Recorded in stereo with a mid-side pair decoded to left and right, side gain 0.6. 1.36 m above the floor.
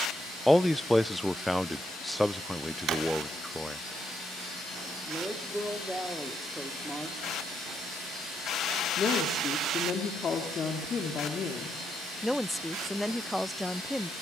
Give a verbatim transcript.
All these places were founded subsequently to the war with Troy. Milledgeville Valley is postmarked. No one speaks, and then he calls John Pym by name. No one speaks, and then he calls John Pym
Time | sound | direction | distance
0.5 | a man speaking | 5° left | 0.5 m
2.9 | a drawer | 50° right | 2 m
5.1 | a woman speaking | straight ahead | 3.5 m
9.0 | a woman speaking | 40° left | 3 m
12.2 | a woman speaking | 5° left | 0.5 m